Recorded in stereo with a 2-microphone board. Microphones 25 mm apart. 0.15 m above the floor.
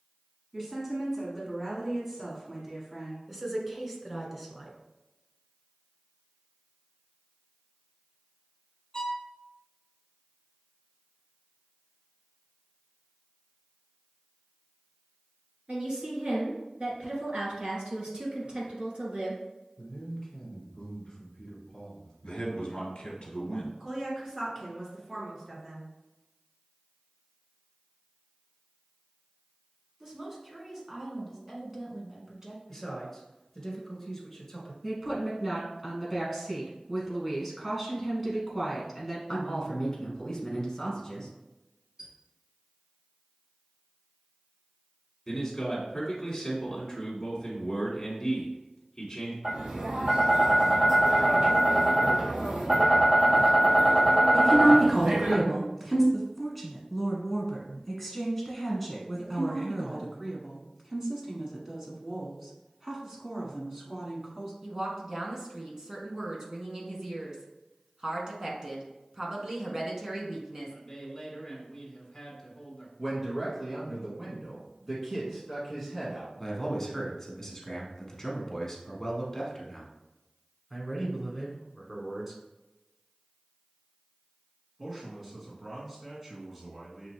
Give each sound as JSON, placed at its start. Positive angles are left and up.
{"t": 0.5, "sound": "a woman speaking", "side_deg": -15, "distance_m": 1.1}
{"t": 3.3, "sound": "a woman speaking", "side_deg": -10, "distance_m": 1.3}
{"t": 8.9, "sound": "a violin", "side_deg": 30, "distance_m": 0.6}
{"t": 15.7, "sound": "a woman speaking", "side_deg": -55, "distance_m": 2.0}
{"t": 19.8, "sound": "a man speaking", "side_deg": 20, "distance_m": 1.3}
{"t": 22.2, "sound": "a man speaking", "side_deg": 35, "distance_m": 1.7}
{"t": 23.8, "sound": "a woman speaking", "side_deg": -25, "distance_m": 1.9}
{"t": 30.0, "sound": "a woman speaking", "side_deg": -20, "distance_m": 1.4}
{"t": 32.7, "sound": "a man speaking", "side_deg": 10, "distance_m": 1.8}
{"t": 34.8, "sound": "a woman speaking", "side_deg": -5, "distance_m": 1.6}
{"t": 39.3, "sound": "a man speaking", "side_deg": 20, "distance_m": 1.2}
{"t": 42.0, "sound": "a squeak", "side_deg": -40, "distance_m": 1.3}
{"t": 45.3, "sound": "a man speaking", "side_deg": 20, "distance_m": 1.5}
{"t": 49.4, "sound": "tapping", "side_deg": -70, "distance_m": 1.7}
{"t": 54.3, "sound": "a woman speaking", "side_deg": -15, "distance_m": 1.2}
{"t": 56.1, "sound": "a woman speaking", "side_deg": 5, "distance_m": 1.5}
{"t": 59.2, "sound": "a woman speaking", "side_deg": -25, "distance_m": 1.3}
{"t": 64.6, "sound": "a woman speaking", "side_deg": -30, "distance_m": 1.2}
{"t": 70.7, "sound": "a man speaking", "side_deg": 15, "distance_m": 1.7}
{"t": 73.0, "sound": "a man speaking", "side_deg": -10, "distance_m": 1.3}
{"t": 76.4, "sound": "a man speaking", "side_deg": 15, "distance_m": 1.1}
{"t": 80.7, "sound": "a man speaking", "side_deg": -10, "distance_m": 1.2}
{"t": 84.8, "sound": "a man speaking", "side_deg": -15, "distance_m": 1.7}